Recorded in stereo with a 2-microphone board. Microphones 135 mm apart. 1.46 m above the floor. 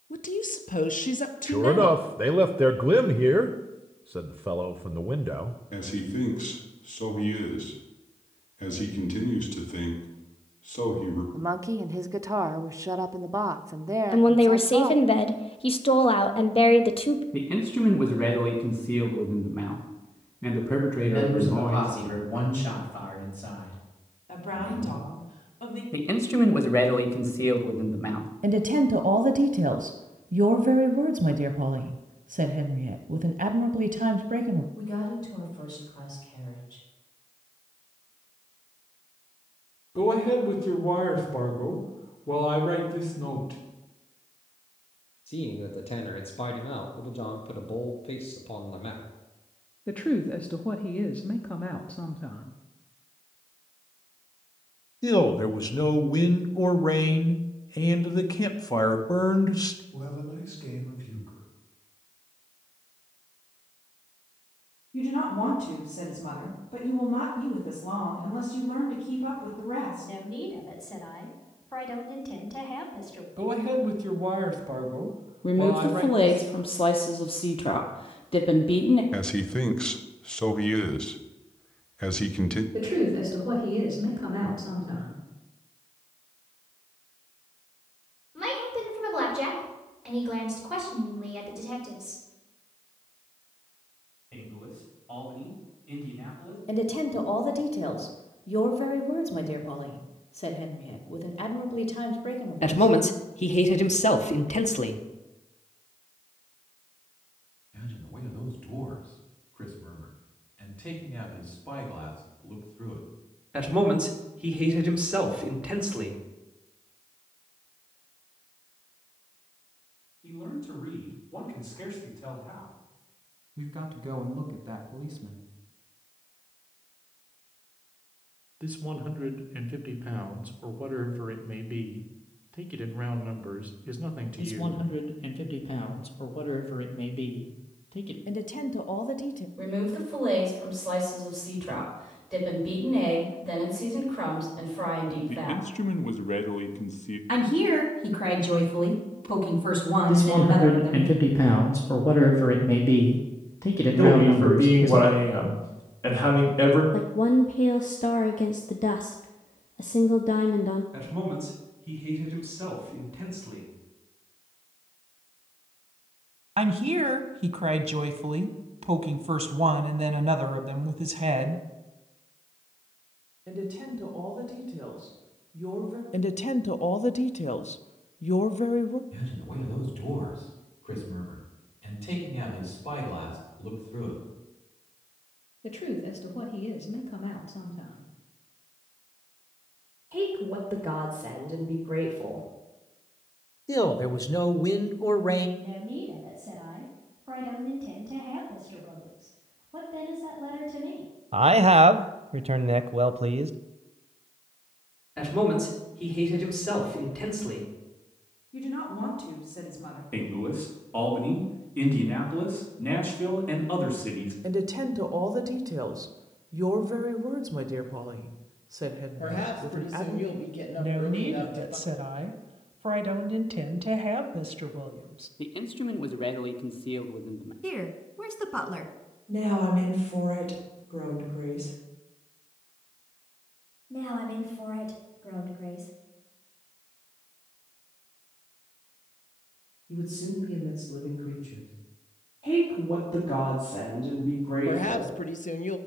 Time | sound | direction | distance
0.1 | a woman speaking | 80° left | 0.6 m
1.4 | a man speaking | 15° right (ahead or behind) | 0.5 m
5.7 | a man speaking | 75° left (ahead or behind) | 2 m
11.3 | a woman speaking | 25° right (ahead or behind) | 0.5 m
14.1 | a woman speaking | 45° left (ahead or behind) | 0.8 m
17.3 | a man speaking | 15° left (ahead or behind) | 1.8 m
21.0 | a man speaking | 15° left (ahead or behind) | 6.5 m
24.3 | a woman speaking | 85° left | 3.5 m
25.9 | a man speaking | 20° left (ahead or behind) | 1.4 m
28.4 | a woman speaking | 75° right (ahead or behind) | 0.6 m
34.8 | a woman speaking | 30° left (ahead or behind) | 5 m
40.0 | a man speaking | 45° left (ahead or behind) | 1.8 m
45.3 | a man speaking | 50° left (ahead or behind) | 1.0 m
49.9 | a woman speaking | 10° left (ahead or behind) | 0.7 m
55.0 | a man speaking | 30° left (ahead or behind) | 1.0 m
59.9 | a man speaking | 20° left (ahead or behind) | 6 m
64.9 | a woman speaking | 65° left (ahead or behind) | 2.5 m
70.0 | a woman speaking | 30° left (ahead or behind) | 2.5 m
73.4 | a man speaking | 30° right (ahead or behind) | 1.7 m
75.4 | a woman speaking | 45° left (ahead or behind) | 0.8 m
79.1 | a man speaking | 5° left (ahead or behind) | 0.9 m
82.7 | a woman speaking | 25° right (ahead or behind) | 5 m
88.3 | a woman speaking | 5° right (ahead or behind) | 5.5 m
94.3 | a man speaking | 10° left (ahead or behind) | 6.5 m
96.7 | a woman speaking | 50° left (ahead or behind) | 1.7 m
102.6 | a man speaking | 60° left (ahead or behind) | 1.0 m
107.7 | a man speaking | 10° left (ahead or behind) | 3 m
113.5 | a man speaking | 10° right (ahead or behind) | 1.9 m
120.2 | a man speaking | 25° left (ahead or behind) | 5.5 m
123.6 | a man speaking | 40° right (ahead or behind) | 1.7 m
128.6 | a man speaking | 10° right (ahead or behind) | 1.4 m
134.4 | a man speaking | 45° left (ahead or behind) | 1.4 m
138.3 | a woman speaking | 70° left (ahead or behind) | 0.9 m
139.6 | a woman speaking | centre (ahead or behind) | 6 m
145.3 | a man speaking | 60° left (ahead or behind) | 0.9 m
147.3 | a woman speaking | 80° left | 2.5 m
150.1 | a man speaking | 20° left (ahead or behind) | 1.2 m
154.0 | a man speaking | 25° left (ahead or behind) | 3 m
156.9 | a woman speaking | 75° left (ahead or behind) | 0.7 m
160.9 | a man speaking | 20° right (ahead or behind) | 5 m
166.6 | a woman speaking | 50° right (ahead or behind) | 1.0 m
173.5 | a woman speaking | 10° right (ahead or behind) | 1.9 m
176.1 | a woman speaking | 60° left (ahead or behind) | 0.6 m
179.1 | a man speaking | 50° left (ahead or behind) | 5 m
185.6 | a woman speaking | 55° left (ahead or behind) | 2 m
190.1 | a woman speaking | 20° right (ahead or behind) | 1.6 m
193.7 | a man speaking | 25° left (ahead or behind) | 0.9 m
195.6 | a woman speaking | 30° right (ahead or behind) | 2.5 m
201.3 | a man speaking | 50° right (ahead or behind) | 0.5 m
205.2 | a man speaking | 5° left (ahead or behind) | 4.5 m
208.5 | a woman speaking | 50° left (ahead or behind) | 2.5 m
210.1 | a man speaking | 15° left (ahead or behind) | 2.5 m
214.4 | a woman speaking | 25° right (ahead or behind) | 1.0 m
219.2 | a woman speaking | 70° left (ahead or behind) | 1.3 m
220.8 | a woman speaking | 45° right (ahead or behind) | 1.0 m
225.4 | a man speaking | 45° left (ahead or behind) | 0.9 m
227.6 | a woman speaking | 5° left (ahead or behind) | 1.3 m
229.3 | a woman speaking | 50° left (ahead or behind) | 3.5 m
233.9 | a woman speaking | 20° left (ahead or behind) | 4 m
239.9 | a man speaking | 60° left (ahead or behind) | 3 m
242.4 | a woman speaking | 35° left (ahead or behind) | 3 m
244.7 | a woman speaking | 70° left (ahead or behind) | 0.8 m